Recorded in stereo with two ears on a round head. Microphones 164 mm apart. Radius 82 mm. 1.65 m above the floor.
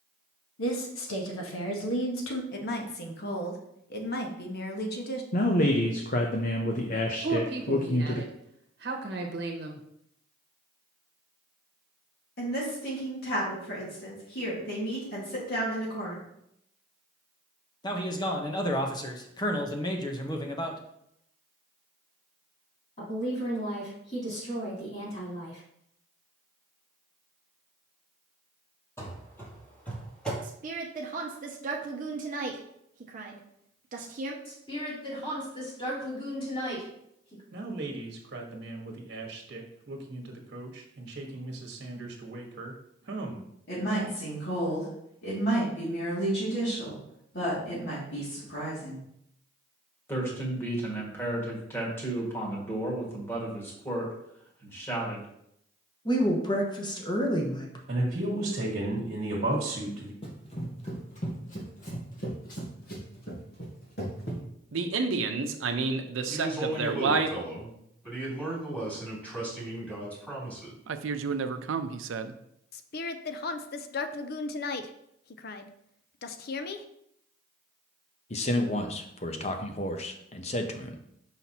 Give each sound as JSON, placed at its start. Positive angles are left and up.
{"t": 0.6, "sound": "a woman speaking", "side_deg": 90, "distance_m": 1.2}
{"t": 2.5, "sound": "a woman speaking", "side_deg": 60, "distance_m": 1.1}
{"t": 5.3, "sound": "a man speaking", "side_deg": 45, "distance_m": 0.6}
{"t": 7.2, "sound": "a woman speaking", "side_deg": -60, "distance_m": 1.2}
{"t": 12.4, "sound": "a woman speaking", "side_deg": 55, "distance_m": 1.9}
{"t": 17.8, "sound": "a man speaking", "side_deg": 20, "distance_m": 0.8}
{"t": 23.0, "sound": "a woman speaking", "side_deg": 40, "distance_m": 3.5}
{"t": 29.0, "sound": "running footsteps", "side_deg": 15, "distance_m": 2.0}
{"t": 30.4, "sound": "a woman speaking", "side_deg": -45, "distance_m": 0.7}
{"t": 34.5, "sound": "a woman speaking", "side_deg": 25, "distance_m": 2.5}
{"t": 37.5, "sound": "a man speaking", "side_deg": -60, "distance_m": 1.3}
{"t": 43.7, "sound": "a woman speaking", "side_deg": 65, "distance_m": 2.5}
{"t": 50.1, "sound": "a man speaking", "side_deg": 15, "distance_m": 1.7}
{"t": 56.0, "sound": "a woman speaking", "side_deg": 25, "distance_m": 1.1}
{"t": 57.9, "sound": "a man speaking", "side_deg": -55, "distance_m": 1.5}
{"t": 60.2, "sound": "running footsteps", "side_deg": 30, "distance_m": 2.0}
{"t": 64.7, "sound": "a man speaking", "side_deg": -75, "distance_m": 0.8}
{"t": 66.3, "sound": "a man speaking", "side_deg": 10, "distance_m": 3.0}
{"t": 70.9, "sound": "a man speaking", "side_deg": -80, "distance_m": 0.5}
{"t": 72.7, "sound": "a woman speaking", "side_deg": 55, "distance_m": 0.5}
{"t": 78.3, "sound": "a man speaking", "side_deg": 35, "distance_m": 0.7}